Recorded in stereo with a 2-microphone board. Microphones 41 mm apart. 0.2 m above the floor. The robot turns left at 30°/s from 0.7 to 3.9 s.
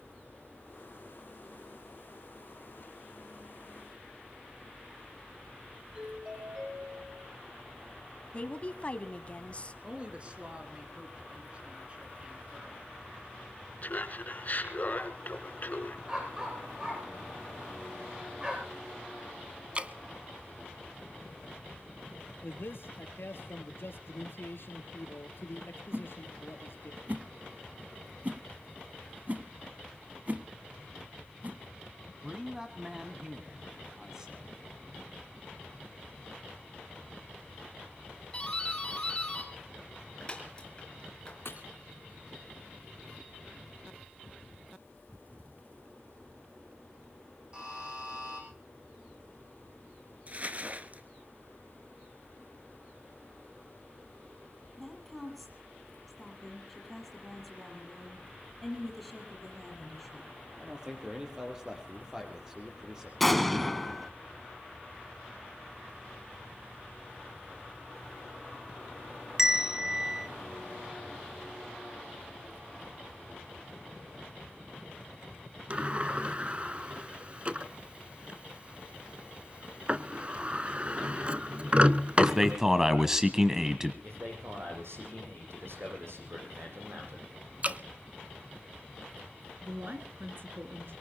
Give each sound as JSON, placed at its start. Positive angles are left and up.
{"t": 6.0, "sound": "a doorbell", "side_deg": -30, "distance_m": 6.5}
{"t": 8.3, "sound": "a woman speaking", "side_deg": 35, "distance_m": 1.1}
{"t": 9.8, "sound": "a woman speaking", "side_deg": -30, "distance_m": 3.0}
{"t": 13.8, "sound": "laughter", "side_deg": 45, "distance_m": 2.5}
{"t": 16.1, "sound": "a dog barking", "side_deg": -20, "distance_m": 10.0}
{"t": 19.8, "sound": "dripping", "side_deg": -35, "distance_m": 0.8}
{"t": 22.4, "sound": "a man speaking", "side_deg": 70, "distance_m": 4.0}
{"t": 25.9, "sound": "a whoosh", "side_deg": -40, "distance_m": 0.9}
{"t": 32.2, "sound": "a man speaking", "side_deg": -15, "distance_m": 1.2}
{"t": 38.3, "sound": "a doorbell", "side_deg": 20, "distance_m": 3.5}
{"t": 41.5, "sound": "breaking glass", "side_deg": 80, "distance_m": 3.0}
{"t": 47.5, "sound": "a buzzer", "side_deg": -25, "distance_m": 9.0}
{"t": 50.3, "sound": "crumpling", "side_deg": -35, "distance_m": 1.0}
{"t": 54.8, "sound": "a woman speaking", "side_deg": -5, "distance_m": 6.5}
{"t": 60.6, "sound": "a man speaking", "side_deg": -15, "distance_m": 5.0}
{"t": 63.2, "sound": "an explosion", "side_deg": 0, "distance_m": 0.9}
{"t": 69.4, "sound": "a bell", "side_deg": -20, "distance_m": 0.7}
{"t": 75.7, "sound": "a sliding door", "side_deg": -35, "distance_m": 0.7}
{"t": 82.2, "sound": "a man speaking", "side_deg": -15, "distance_m": 1.5}
{"t": 84.0, "sound": "a man speaking", "side_deg": -75, "distance_m": 8.0}
{"t": 87.6, "sound": "dripping", "side_deg": -40, "distance_m": 0.6}
{"t": 89.6, "sound": "a woman speaking", "side_deg": -60, "distance_m": 3.0}